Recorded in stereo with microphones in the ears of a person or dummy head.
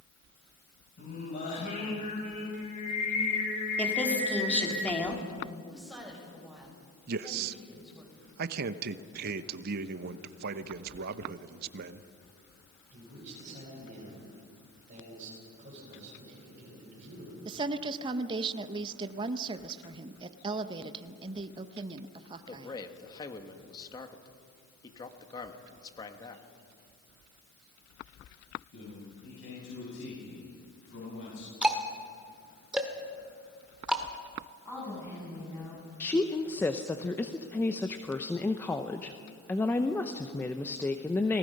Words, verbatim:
If this scheme should fail... Silent for a while. Yes. I can't take pain to lead anyone to fight against Robin Hood and his men. The senator's commendation at least did one service for him. It elevated him in the opinion of Hawkeye. The brave, the highwayman was startled. He dropped the garment and sprang back. He came to a tee from whence. I'll go ahead and know. She insists that there isn't any such person in college, and that I must have made a mistake in the name.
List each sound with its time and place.
1.0 s singing: 50° left (ahead or behind), 6.5 m
3.8 s a woman speaking: 10° left (ahead or behind), 2.5 m
5.7 s a woman speaking: centre (ahead or behind), 5.5 m
7.1 s a man speaking: 55° right (ahead or behind), 0.9 m
12.9 s a man speaking: 40° right (ahead or behind), 8.5 m
17.4 s a woman speaking: 30° right (ahead or behind), 0.8 m
22.5 s a man speaking: 20° left (ahead or behind), 1.7 m
28.7 s a man speaking: 75° left (ahead or behind), 7 m
31.6 s ticking: 5° right (ahead or behind), 1.7 m
34.6 s a woman speaking: 15° left (ahead or behind), 8.5 m
36.0 s a woman speaking: 10° left (ahead or behind), 0.8 m